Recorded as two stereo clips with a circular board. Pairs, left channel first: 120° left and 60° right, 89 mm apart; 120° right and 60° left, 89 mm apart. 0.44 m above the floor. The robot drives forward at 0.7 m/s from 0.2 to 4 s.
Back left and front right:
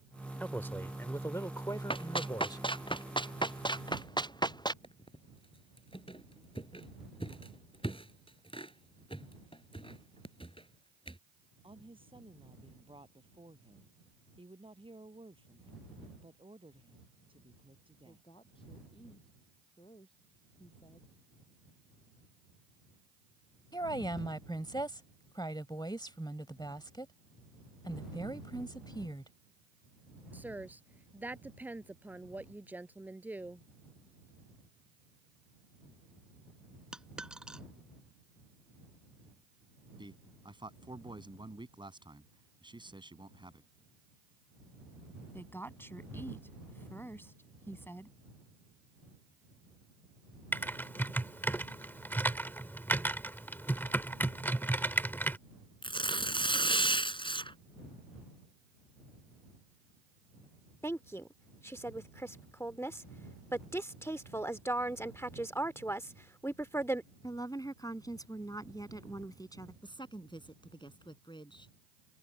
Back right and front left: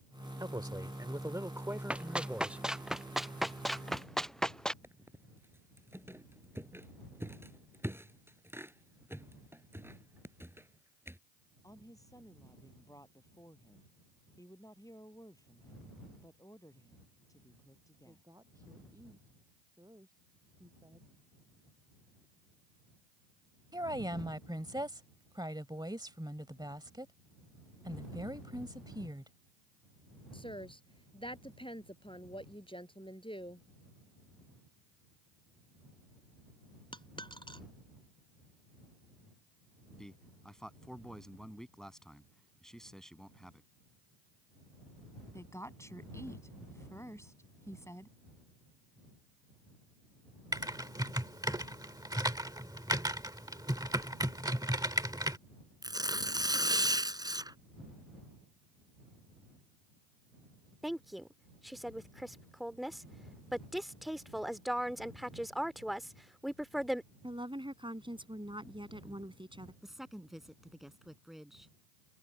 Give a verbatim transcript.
helplessly, and with a little quaver in her voice. On his son-in-law being brought before him, he would not hear a word from him, but ordered him to be put to death. Forgot to eat first, he said. "Here I am, my princess," cried a voice from under the basket, and the fairy prince appeared. "Sirs, that depends upon what you gentlemen do." I fought four boys in one week last time, and she says she won't have it. "They got to eat first," he said. "Thank you," she said with crisp coldness, "but distasteful as darns and patches are to us, we prefer them." Her love and her conscience were not yet at one with each other. The second visit to the Guestwick Bridge.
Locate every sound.
0.4 s a man speaking: 55° left; by 2.7 s 135° left
1.9 s running footsteps: 135° left; by 4.7 s 155° left
4.8 s a squeak: 120° left
11.6 s a woman speaking: 70° right
18.1 s a woman speaking: 105° left
23.7 s a woman speaking: 90° left
30.3 s a woman speaking: 130° right
36.9 s a dropped coin: 140° right
40.0 s a man speaking: 35° right
45.3 s a woman speaking: 175° right
50.5 s typing on a keyboard: 60° left
55.8 s tearing paper: 100° left
60.8 s a woman speaking: 150° left
67.2 s a woman speaking: 75° left
69.8 s a woman speaking: 145° left